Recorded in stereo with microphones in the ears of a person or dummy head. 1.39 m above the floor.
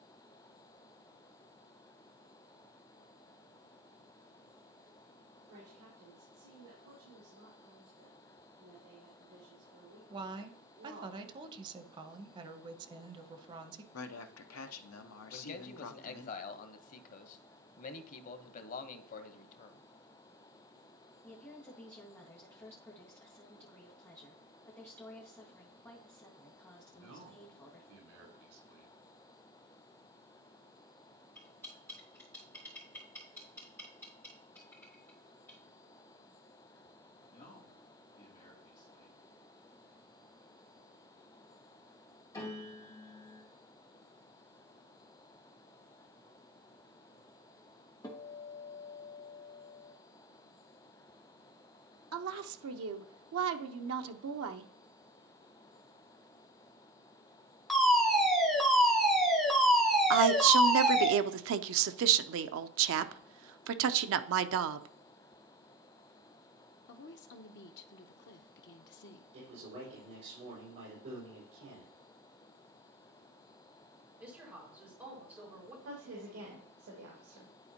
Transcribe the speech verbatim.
Why? I thought I told you, said Polly, at her wits' end over Phronsie. Right after catching them, our When seaman Genji was in dropped them in. exile on the seacoast, many people had been longing for his return. The appearance of these young mothers at first produced a sudden degree of pleasure, but their story of suffering quite as suddenly caused the most No, painful like the Americans claim. No, the Americans claim. Alas for you! Why were you not a boy? I shall never be able to thank you sufficiently, old chap, for touching up my daub. A voice on the beach under the cliff began to sing. It was awakened next morning by the booming of cannon. Mister Hobbs was almost over one... That's his again, said the officer.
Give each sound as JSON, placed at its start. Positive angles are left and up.
{"t": 5.4, "sound": "a woman speaking", "side_deg": -70, "distance_m": 3.5}
{"t": 10.1, "sound": "a woman speaking", "side_deg": -20, "distance_m": 0.7}
{"t": 13.9, "sound": "a man speaking", "side_deg": 75, "distance_m": 0.6}
{"t": 15.3, "sound": "a man speaking", "side_deg": 45, "distance_m": 0.8}
{"t": 21.2, "sound": "a woman speaking", "side_deg": 10, "distance_m": 1.5}
{"t": 26.9, "sound": "a man speaking", "side_deg": -85, "distance_m": 4.0}
{"t": 31.4, "sound": "cutlery clinking", "side_deg": 10, "distance_m": 3.5}
{"t": 37.2, "sound": "a man speaking", "side_deg": 35, "distance_m": 2.5}
{"t": 42.3, "sound": "a piano", "side_deg": 15, "distance_m": 3.5}
{"t": 48.0, "sound": "a guitar", "side_deg": 15, "distance_m": 1.0}
{"t": 52.1, "sound": "a woman speaking", "side_deg": -75, "distance_m": 0.8}
{"t": 57.7, "sound": "a fire alarm", "side_deg": 0, "distance_m": 1.6}
{"t": 60.1, "sound": "a woman speaking", "side_deg": -65, "distance_m": 0.5}
{"t": 66.9, "sound": "a woman speaking", "side_deg": 60, "distance_m": 0.6}
{"t": 69.3, "sound": "a man speaking", "side_deg": -55, "distance_m": 4.5}
{"t": 74.2, "sound": "a woman speaking", "side_deg": -10, "distance_m": 3.0}
{"t": 75.8, "sound": "a woman speaking", "side_deg": -80, "distance_m": 2.0}